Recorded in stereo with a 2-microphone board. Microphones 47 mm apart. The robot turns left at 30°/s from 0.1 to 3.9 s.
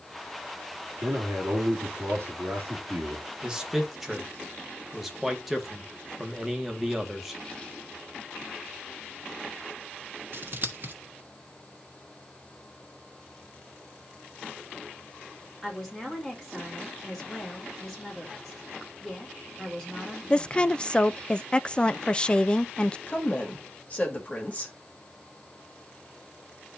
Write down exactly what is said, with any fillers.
Then I had only to cross a grassy field. His fifth trip was quite different from any of the others. I was now in exile as well as motherless, yet I was not on... This kind of soap is excellent for shaving and... Come then, said the prince.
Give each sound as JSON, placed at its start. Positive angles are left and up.
{"t": 1.0, "sound": "a man speaking", "azimuth_deg": -85, "distance_m": 2.5}
{"t": 3.4, "sound": "a man speaking", "side_deg": -20, "distance_m": 1.9}
{"t": 10.3, "sound": "scissors", "side_deg": -50, "distance_m": 1.3}
{"t": 15.6, "sound": "a woman speaking", "side_deg": 5, "distance_m": 4.0}
{"t": 20.3, "sound": "a woman speaking", "side_deg": 20, "distance_m": 0.5}
{"t": 23.1, "sound": "a woman speaking", "side_deg": 30, "distance_m": 3.5}